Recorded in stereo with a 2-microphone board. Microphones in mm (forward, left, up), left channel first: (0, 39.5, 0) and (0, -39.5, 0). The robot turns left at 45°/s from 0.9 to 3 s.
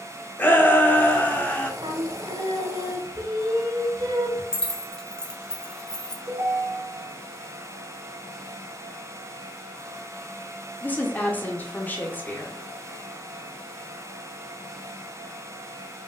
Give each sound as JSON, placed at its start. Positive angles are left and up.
{"t": 0.4, "sound": "a shout", "side_deg": 20, "distance_m": 0.7}
{"t": 1.8, "sound": "singing", "azimuth_deg": -70, "distance_m": 0.7}
{"t": 4.5, "sound": "keys jangling", "side_deg": 5, "distance_m": 0.6}
{"t": 6.3, "sound": "a ringtone", "side_deg": -65, "distance_m": 2.0}
{"t": 10.8, "sound": "a woman speaking", "side_deg": 20, "distance_m": 0.8}